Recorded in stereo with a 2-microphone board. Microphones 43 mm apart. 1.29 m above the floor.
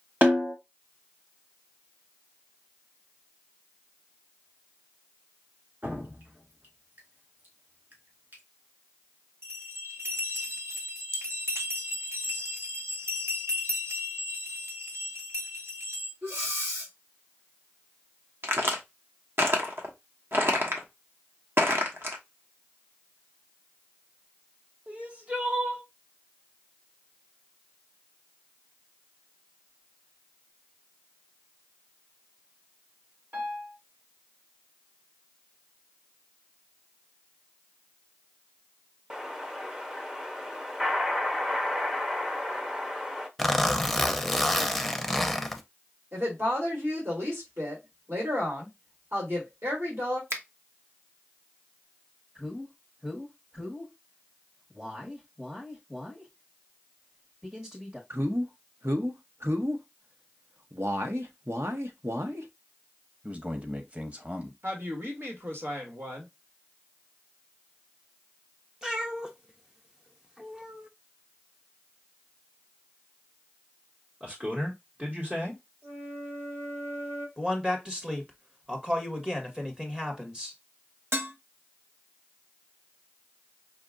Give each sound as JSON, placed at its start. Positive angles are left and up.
{"t": 0.2, "sound": "a snare drum", "side_deg": -50, "distance_m": 1.6}
{"t": 5.8, "sound": "dripping", "side_deg": -50, "distance_m": 2.0}
{"t": 9.4, "sound": "a bell", "side_deg": -85, "distance_m": 0.8}
{"t": 16.2, "sound": "breathing", "side_deg": -80, "distance_m": 2.5}
{"t": 18.4, "sound": "a crack", "side_deg": -65, "distance_m": 1.2}
{"t": 24.9, "sound": "crying", "side_deg": -30, "distance_m": 1.1}
{"t": 33.3, "sound": "a piano", "side_deg": -50, "distance_m": 1.4}
{"t": 39.1, "sound": "an explosion", "side_deg": -15, "distance_m": 0.8}
{"t": 43.4, "sound": "a zipper", "side_deg": 0, "distance_m": 0.5}
{"t": 46.1, "sound": "a woman speaking", "side_deg": -85, "distance_m": 2.5}
{"t": 50.3, "sound": "a finger snap", "side_deg": -75, "distance_m": 1.0}
{"t": 52.4, "sound": "a man speaking", "side_deg": -15, "distance_m": 1.4}
{"t": 58.1, "sound": "a man speaking", "side_deg": -80, "distance_m": 1.0}
{"t": 63.2, "sound": "a man speaking", "side_deg": -35, "distance_m": 1.0}
{"t": 64.6, "sound": "a woman speaking", "side_deg": -60, "distance_m": 1.9}
{"t": 68.8, "sound": "a cat meowing", "side_deg": -15, "distance_m": 0.9}
{"t": 74.2, "sound": "a man speaking", "side_deg": -35, "distance_m": 1.6}
{"t": 75.8, "sound": "a flute", "side_deg": -75, "distance_m": 4.0}
{"t": 77.4, "sound": "a man speaking", "side_deg": -20, "distance_m": 1.5}
{"t": 81.1, "sound": "dishes clattering", "side_deg": -65, "distance_m": 0.9}